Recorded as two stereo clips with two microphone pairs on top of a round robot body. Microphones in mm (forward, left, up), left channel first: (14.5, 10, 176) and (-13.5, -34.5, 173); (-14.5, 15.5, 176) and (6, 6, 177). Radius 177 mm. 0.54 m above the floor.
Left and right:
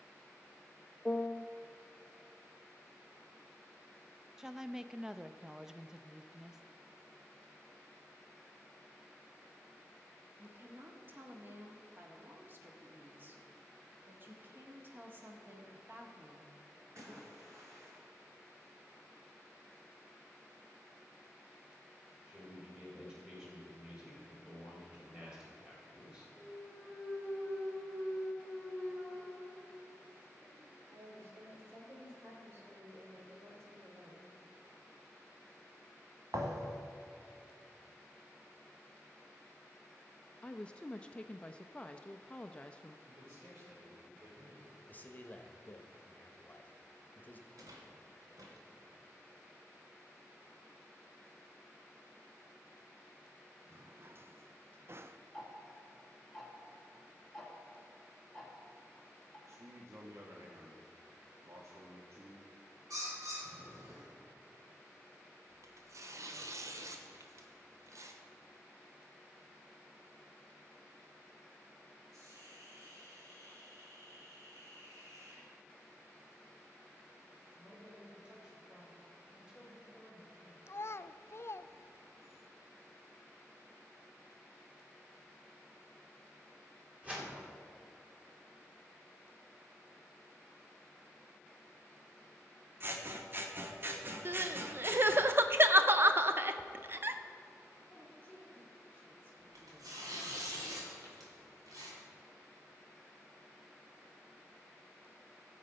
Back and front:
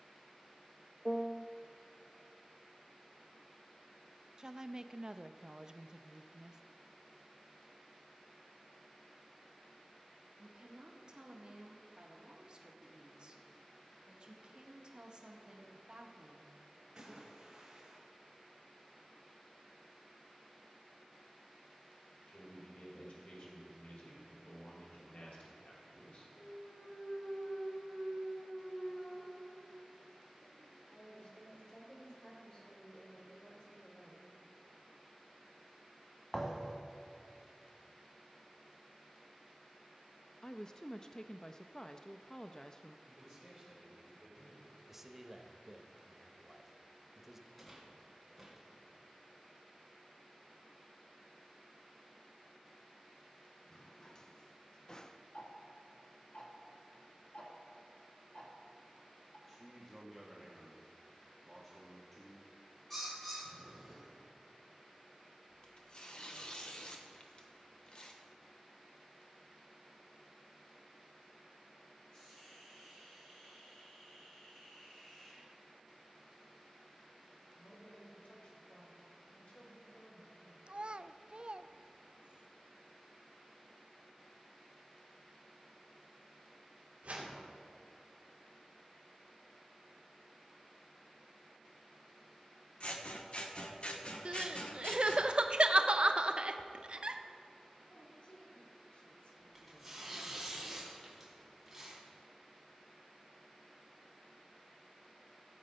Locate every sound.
1.1 s a piano: 125° left, 0.8 m
4.4 s a woman speaking: 60° right, 0.6 m
10.4 s a woman speaking: 80° right, 1.9 m
16.9 s a splash: 90° right, 2.5 m
22.3 s a man speaking: 165° left, 3 m
26.4 s a clunk: 160° left, 3 m
30.9 s a woman speaking: 160° right, 2.5 m
36.3 s a thud: 135° right, 0.7 m
40.4 s a woman speaking: 120° left, 0.6 m
43.1 s a man speaking: 125° right, 4 m
44.9 s a man speaking: 45° left, 1.4 m
47.5 s a rattle: 115° right, 1.5 m
53.7 s a drawer: 150° right, 0.6 m
55.3 s ticking: 150° left, 2.5 m
59.5 s a man speaking: 125° right, 1.4 m
62.9 s a bird: 125° right, 3.5 m
65.5 s tearing paper: 150° right, 0.9 m
72.1 s a hiss: 150° right, 3.5 m
77.6 s a woman speaking: 165° left, 3.5 m
80.7 s a child speaking: 20° left, 0.5 m
87.0 s a whoosh: 55° right, 3 m
92.8 s scissors: 170° right, 1.2 m
94.2 s crying: 75° right, 0.5 m
97.9 s a woman speaking: 120° left, 3.5 m
99.4 s tearing paper: 115° right, 2.5 m